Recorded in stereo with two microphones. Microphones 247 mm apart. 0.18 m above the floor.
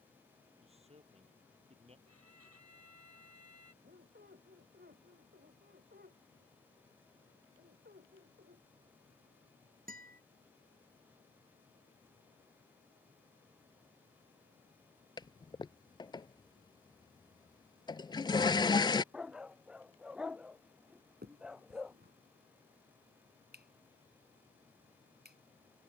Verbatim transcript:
certainly did not.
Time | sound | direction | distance
0.6 | a man speaking | 25° right (ahead or behind) | ?
2.1 | a violin | 70° right (ahead or behind) | ?
3.8 | a squeak | 40° right (ahead or behind) | ?
9.9 | a guitar | 35° right (ahead or behind) | ?
15.2 | a toilet flushing | 20° left (ahead or behind) | ?
19.1 | a dog barking | 5° right (ahead or behind) | ?
21.2 | a finger snap | 40° right (ahead or behind) | ?